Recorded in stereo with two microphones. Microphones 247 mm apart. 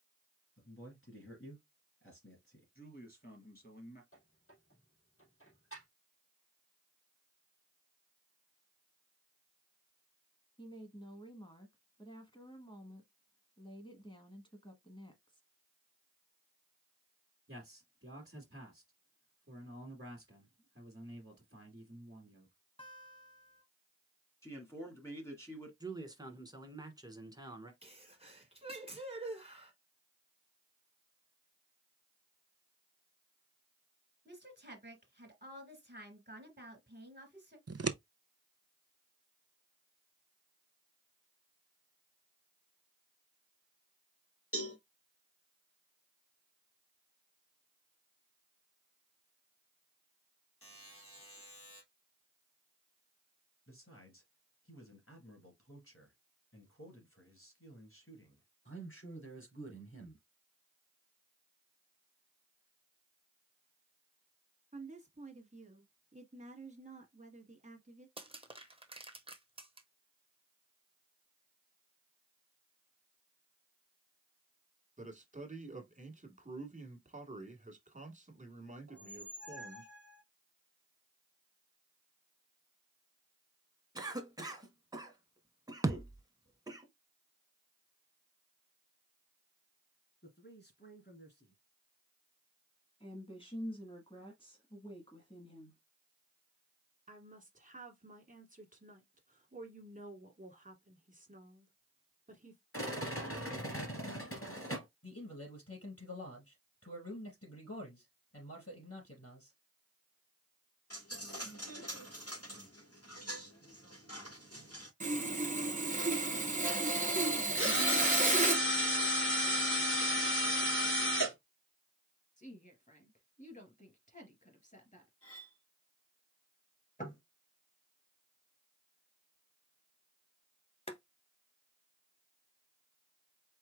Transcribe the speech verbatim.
Button boy, did he hurt you? Asked Nancy. Julius found him selling mac. He made no remark, but after a moment laid it down and took up the next. Yes, the ox has passed, for in all Nebraska I was unable to find even one yoke. She informed me that she would... Julius found him selling matches in town, right? Mister Tebrick had all this time gone about paying off his... Ser- Besides, he was an admirable poacher, and quoted for his skill in shooting. I'm sure there is good in him. From this point of view, it matters not whether the activist... But a study of ancient Peruvian pottery has constantly reminded me of forms... The three sprang from their seats. Ambitions and regrets awake within him. I must have my answer tonight, or you know what will happen, he snarled. But he... The invalid was taken to the lodge, to a room next to Grigori's and Marfa Ignatievna's. See here, Frank, you don't think Teddy could have said that?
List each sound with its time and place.
0.6 s a man speaking: 55° left (ahead or behind), 2.5 m
2.8 s a man speaking: 40° left (ahead or behind), 3 m
4.1 s a squeak: 60° left (ahead or behind), 2.5 m
10.6 s a woman speaking: 20° left (ahead or behind), 1.1 m
17.5 s a man speaking: 45° right (ahead or behind), 1.5 m
22.8 s a guitar: 20° left (ahead or behind), 1.3 m
24.4 s a man speaking: 10° left (ahead or behind), 1.7 m
25.8 s a man speaking: 15° right (ahead or behind), 1.4 m
27.8 s a sneeze: 25° right (ahead or behind), 1.7 m
34.2 s a woman speaking: 35° right (ahead or behind), 1.9 m
37.7 s scissors: 75° right (ahead or behind), 0.6 m
44.5 s a cowbell: 60° left (ahead or behind), 2.5 m
50.6 s a buzzer: 60° left (ahead or behind), 2.5 m
53.7 s a man speaking: 60° left (ahead or behind), 2.5 m
58.6 s a man speaking: 55° left (ahead or behind), 3.5 m
64.7 s a woman speaking: 30° right (ahead or behind), 1.4 m
68.2 s crushing: 20° right (ahead or behind), 1.0 m
75.0 s a man speaking: 30° right (ahead or behind), 1.5 m
78.9 s a squeak: 70° right (ahead or behind), 1.1 m
84.0 s a cough: 15° right (ahead or behind), 1.4 m
85.8 s a thud: 15° right (ahead or behind), 0.5 m
90.2 s a man speaking: 45° left (ahead or behind), 2 m
93.0 s a woman speaking: 20° left (ahead or behind), 1.4 m
97.1 s a woman speaking: 35° right (ahead or behind), 1.4 m
102.7 s a rattle: 65° left (ahead or behind), 2 m
105.0 s a man speaking: 70° left (ahead or behind), 3 m
110.9 s a dropped coin: 75° left (ahead or behind), 1.8 m
115.0 s sawing: 30° right (ahead or behind), 1.1 m
117.5 s a drill: 50° left (ahead or behind), 2.5 m
122.4 s a woman speaking: 30° left (ahead or behind), 2 m
125.2 s cutlery clinking: 65° left (ahead or behind), 2.5 m
127.0 s knocking: 35° left (ahead or behind), 2.0 m
130.9 s boiling: 25° left (ahead or behind), 0.7 m